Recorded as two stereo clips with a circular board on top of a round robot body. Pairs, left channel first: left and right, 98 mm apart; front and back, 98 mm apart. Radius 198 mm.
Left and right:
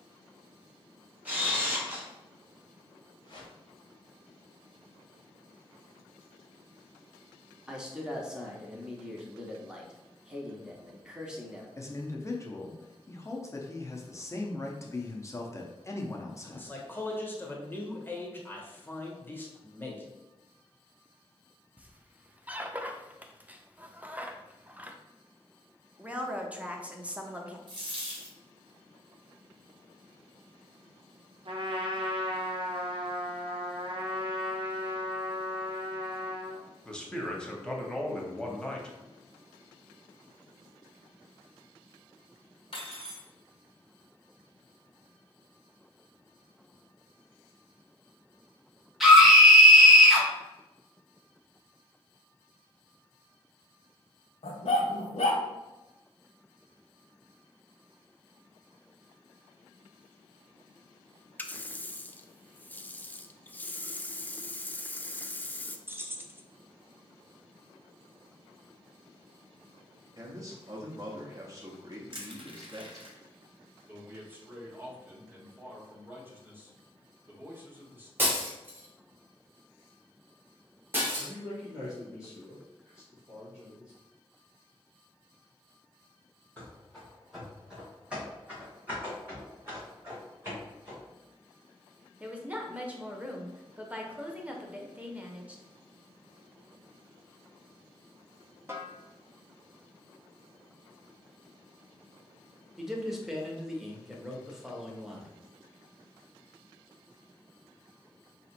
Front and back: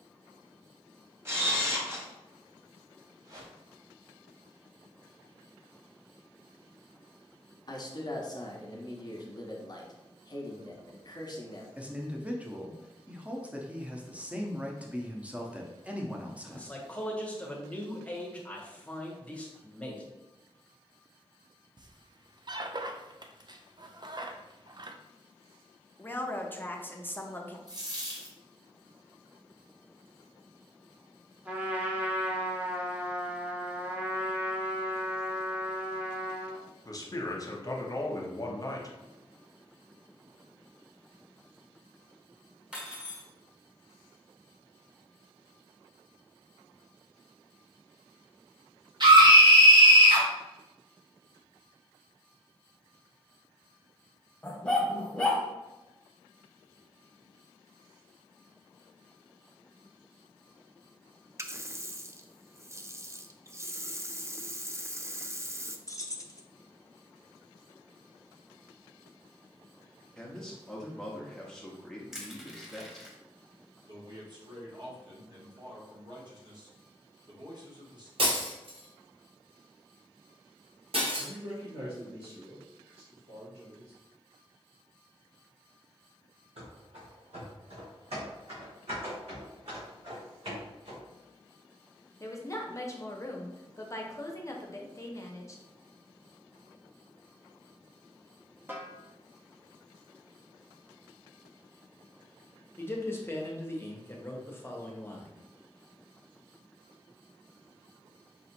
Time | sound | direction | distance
1.2 | a camera shutter | 145° right | 1.4 m
3.2 | a whoosh | 130° left | 1.2 m
7.7 | a man speaking | 10° right | 1.2 m
11.8 | a man speaking | 115° left | 0.9 m
16.5 | a man speaking | 60° left | 1.2 m
21.8 | a squeak | 160° right | 0.6 m
26.0 | a woman speaking | 35° right | 0.8 m
27.7 | a dropped coin | 130° right | 1.1 m
31.4 | a trumpet | 105° right | 0.9 m
36.9 | a man speaking | 15° left | 1.1 m
42.7 | cutlery clinking | 105° left | 1.4 m
49.0 | a scream | 175° right | 1.8 m
54.4 | a dog barking | 80° left | 0.7 m
61.4 | a running tap | 150° left | 0.6 m
65.9 | keys jangling | 30° right | 0.7 m
70.2 | a man speaking | 85° right | 0.9 m
72.1 | crushing | 95° right | 1.3 m
73.9 | a man speaking | 155° right | 1.7 m
78.2 | breaking glass | 160° right | 1.5 m
81.2 | a man speaking | 170° right | 2.0 m
86.6 | running footsteps | 165° left | 1.1 m
92.2 | a woman speaking | 25° right | 1.0 m
98.7 | a snare drum | 130° right | 1.2 m
102.8 | a man speaking | 10° right | 1.1 m